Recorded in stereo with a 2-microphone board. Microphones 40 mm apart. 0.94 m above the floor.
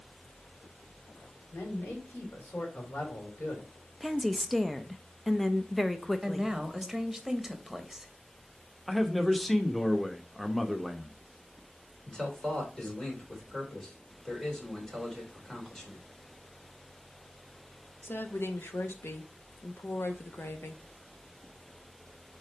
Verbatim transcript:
Men may keep a sort of level of good. Pansy stared, and then very quickly. And now a strange thing took place. I have never seen Norway, our motherland. Until thought is linked with purpose, there is no intelligent accomplishment. Serve with English roast beef and pour over the gravy.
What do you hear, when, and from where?
1.5 s a man speaking: 65° left (ahead or behind), 3.5 m
4.0 s a woman speaking: centre (ahead or behind), 0.7 m
6.2 s a woman speaking: 10° right (ahead or behind), 1.2 m
8.9 s a man speaking: centre (ahead or behind), 0.9 m
12.1 s a man speaking: 10° left (ahead or behind), 3.5 m
18.0 s a woman speaking: 70° left (ahead or behind), 1.0 m